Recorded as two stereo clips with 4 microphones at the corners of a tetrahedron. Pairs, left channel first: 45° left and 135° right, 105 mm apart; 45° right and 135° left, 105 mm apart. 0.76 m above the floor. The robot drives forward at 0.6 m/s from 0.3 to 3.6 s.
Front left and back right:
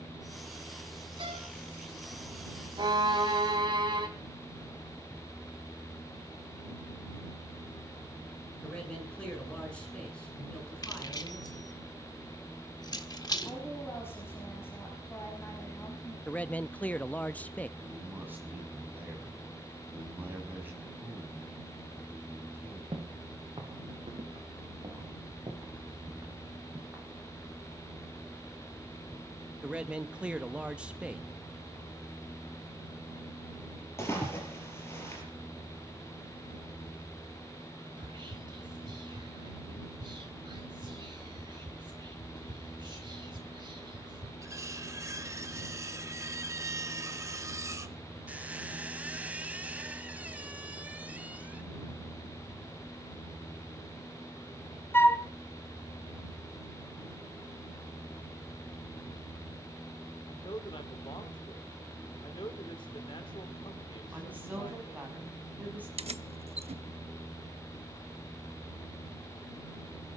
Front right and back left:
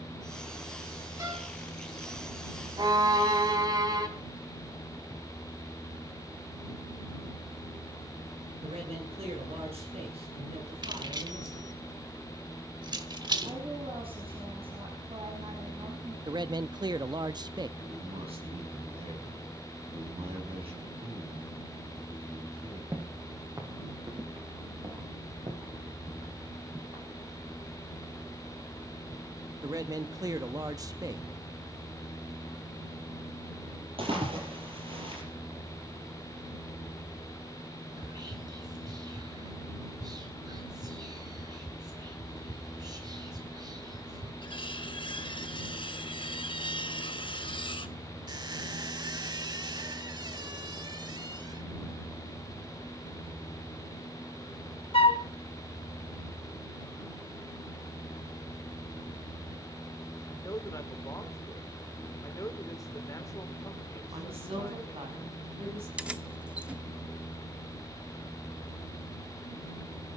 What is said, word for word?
The red men cleared a large space and built a fire in an instant. The red men cleared a large space. The red men cleared a large space. That I belong to it. I know that it's the natural company on the silver platter. It was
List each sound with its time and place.
1.2 s a violin: 170° right, 6.5 m
2.8 s a violin: 175° right, 1.8 m; by 4.1 s straight behind, 2.5 m
8.6 s a man speaking: 125° left, 9 m
10.8 s keys jangling: 95° left, 1.4 m
13.4 s a woman speaking: 110° left, 7 m
16.2 s a man speaking: 115° left, 0.6 m
17.8 s a man speaking: 155° left, 5.5 m
22.9 s footsteps: 170° right, 6 m; by 27.0 s 160° left, 7 m
29.6 s a man speaking: 150° left, 1.1 m
34.0 s a splash: 110° left, 5.5 m
38.0 s whispering: straight behind, 4.5 m
44.4 s cutlery clinking: 75° right, 0.8 m
48.3 s a squeak: 155° left, 0.8 m
54.9 s a flute: 25° right, 0.9 m
60.3 s a man speaking: 10° left, 2 m
64.1 s a woman speaking: 150° left, 6.5 m
66.0 s keys jangling: 145° right, 0.8 m